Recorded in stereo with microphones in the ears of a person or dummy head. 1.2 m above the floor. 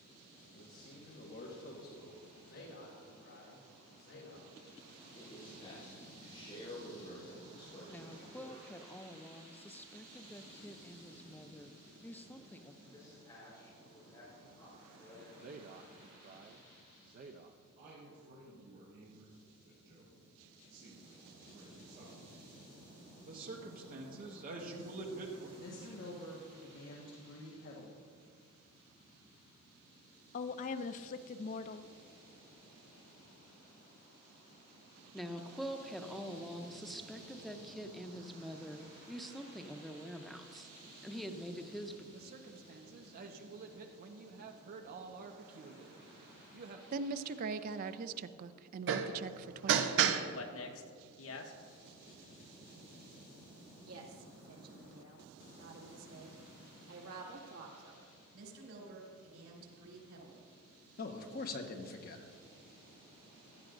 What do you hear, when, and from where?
0.5 s a man speaking: 55° left (ahead or behind), 1.5 m
2.5 s a man speaking: 75° left (ahead or behind), 4 m
5.2 s a man speaking: 30° left (ahead or behind), 3.5 m
7.9 s a woman speaking: 10° left (ahead or behind), 0.6 m
12.8 s a man speaking: 20° left (ahead or behind), 4 m
15.4 s a man speaking: 50° right (ahead or behind), 0.6 m
17.8 s a man speaking: 40° right (ahead or behind), 4.5 m
23.3 s a man speaking: 45° right (ahead or behind), 1.5 m
25.6 s a woman speaking: 70° left (ahead or behind), 1.5 m
30.3 s a woman speaking: 40° left (ahead or behind), 0.5 m
35.1 s a woman speaking: centre (ahead or behind), 0.7 m
42.1 s a man speaking: 50° right (ahead or behind), 1.1 m
46.9 s a woman speaking: 50° right (ahead or behind), 0.5 m
48.9 s hammering: 75° right (ahead or behind), 0.8 m
50.3 s a man speaking: 75° left (ahead or behind), 1.4 m
53.9 s a woman speaking: 80° right, 2.5 m
58.3 s a woman speaking: 75° right (ahead or behind), 4 m
61.0 s a man speaking: 50° left (ahead or behind), 1.0 m